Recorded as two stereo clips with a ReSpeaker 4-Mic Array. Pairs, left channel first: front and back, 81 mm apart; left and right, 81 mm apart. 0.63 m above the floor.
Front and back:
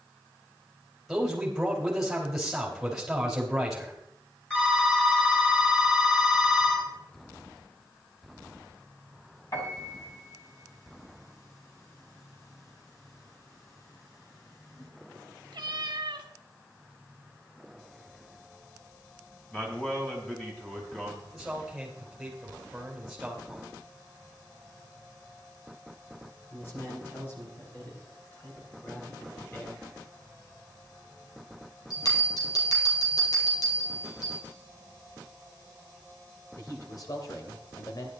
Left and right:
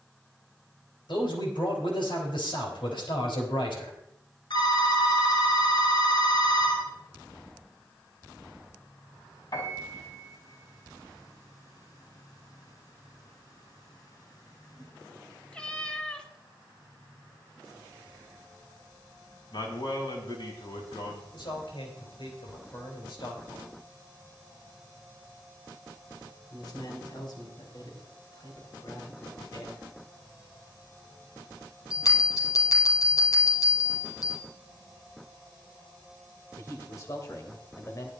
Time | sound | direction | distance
1.1 | a man speaking | 95° left | 3.5 m
4.5 | a phone ringing | 75° left | 5.5 m
9.5 | a piano | 50° left | 3 m
15.5 | a cat meowing | 165° left | 1.2 m
19.5 | a man speaking | 75° left | 3.5 m
21.3 | a man speaking | 90° left | 3.5 m
26.5 | a man speaking | 60° left | 3.5 m
31.9 | a bell | 40° left | 4 m
36.6 | a man speaking | 40° left | 2.5 m